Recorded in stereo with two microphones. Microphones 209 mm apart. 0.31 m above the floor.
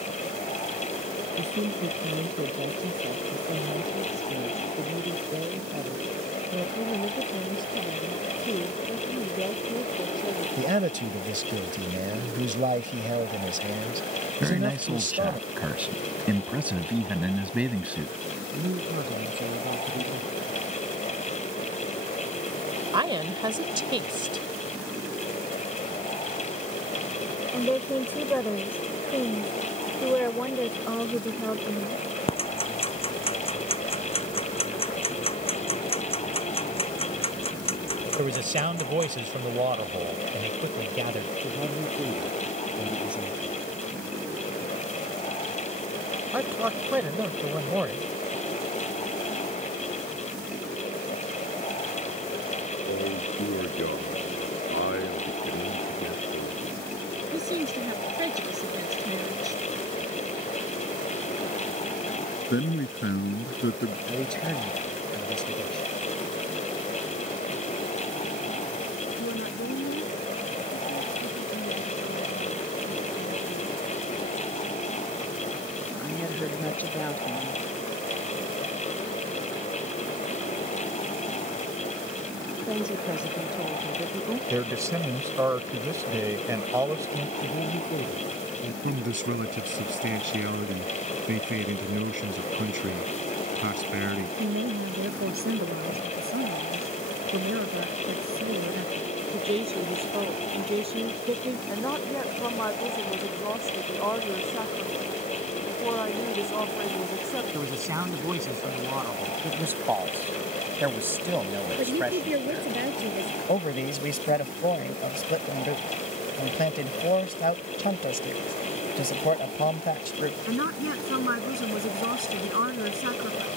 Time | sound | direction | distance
1.4 | a woman speaking | 50° right (ahead or behind) | ?
6.8 | a woman speaking | 20° left (ahead or behind) | ?
10.6 | a man speaking | 35° right (ahead or behind) | ?
14.4 | a man speaking | 5° right (ahead or behind) | ?
18.5 | a man speaking | 50° right (ahead or behind) | ?
22.9 | a woman speaking | 20° right (ahead or behind) | ?
27.5 | a woman speaking | 10° left (ahead or behind) | ?
32.3 | ticking | 25° left (ahead or behind) | ?
38.2 | a man speaking | 35° right (ahead or behind) | ?
41.4 | a man speaking | 5° right (ahead or behind) | ?
46.3 | a man speaking | 10° right (ahead or behind) | ?
52.9 | a man speaking | 65° left (ahead or behind) | ?
57.3 | a woman speaking | 15° right (ahead or behind) | ?
62.5 | a man speaking | 55° left (ahead or behind) | ?
64.1 | a man speaking | 5° left (ahead or behind) | ?
69.2 | a woman speaking | 60° left (ahead or behind) | ?
76.0 | a woman speaking | 5° left (ahead or behind) | ?
82.7 | a woman speaking | 5° right (ahead or behind) | ?
84.5 | a man speaking | 15° right (ahead or behind) | ?
87.4 | a man speaking | 40° left (ahead or behind) | ?
88.8 | a man speaking | 60° right (ahead or behind) | ?
94.4 | a woman speaking | 75° right (ahead or behind) | ?
99.3 | a woman speaking | 25° right (ahead or behind) | ?
101.7 | a woman speaking | 15° left (ahead or behind) | ?
107.5 | a man speaking | 15° right (ahead or behind) | ?
109.4 | a man speaking | 10° right (ahead or behind) | ?
111.8 | a woman speaking | 50° right (ahead or behind) | ?
113.5 | a man speaking | 40° left (ahead or behind) | ?
120.5 | a woman speaking | 70° left (ahead or behind) | ?